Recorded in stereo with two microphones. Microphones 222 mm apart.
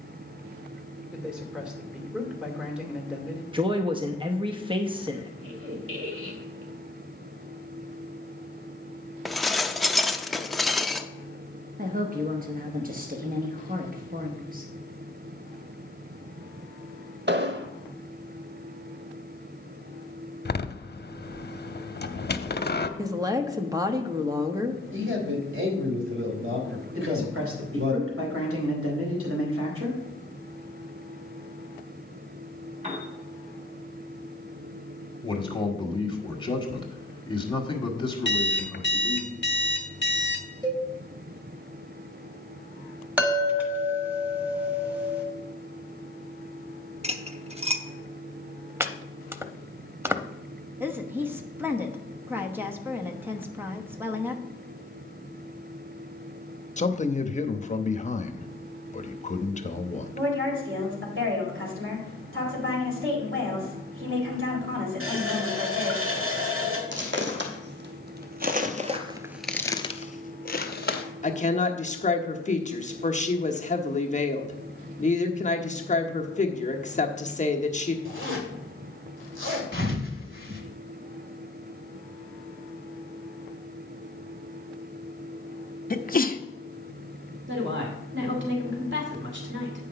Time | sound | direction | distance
1.1 | a man speaking | 5° right (ahead or behind) | 2 m
3.5 | a man speaking | 20° right (ahead or behind) | 0.7 m
5.4 | a squeak | 70° right (ahead or behind) | 1.6 m
9.2 | dishes clattering | centre (ahead or behind) | 0.6 m
11.8 | a woman speaking | 40° right (ahead or behind) | 1.0 m
17.3 | an explosion | 50° right (ahead or behind) | 0.6 m
20.4 | a door slam | 50° left (ahead or behind) | 0.7 m
23.0 | a woman speaking | 15° right (ahead or behind) | 1.0 m
24.9 | a man speaking | 65° right (ahead or behind) | 3 m
26.9 | a man speaking | 75° right (ahead or behind) | 4 m
32.8 | a piano | 35° right (ahead or behind) | 3 m
35.2 | a man speaking | 20° left (ahead or behind) | 1.8 m
38.2 | an alarm clock | 50° left (ahead or behind) | 1.3 m
40.6 | a cowbell | 20° right (ahead or behind) | 3 m
43.2 | a chime | 5° right (ahead or behind) | 1.4 m
47.0 | cutlery clinking | 30° right (ahead or behind) | 0.7 m
48.8 | chopping | 10° right (ahead or behind) | 0.5 m
50.8 | a woman speaking | 10° right (ahead or behind) | 1.0 m
56.8 | a man speaking | 35° left (ahead or behind) | 0.8 m
60.1 | a woman speaking | 65° right (ahead or behind) | 4 m
65.0 | a running tap | 75° right (ahead or behind) | 1.7 m
66.9 | footsteps | 55° right (ahead or behind) | 2 m
71.2 | a woman speaking | 35° left (ahead or behind) | 1.2 m
78.0 | a zipper | 65° right (ahead or behind) | 1.9 m
79.7 | a thud | 65° right (ahead or behind) | 1.5 m
85.9 | a sneeze | 40° left (ahead or behind) | 0.7 m
87.5 | a woman speaking | 55° right (ahead or behind) | 2 m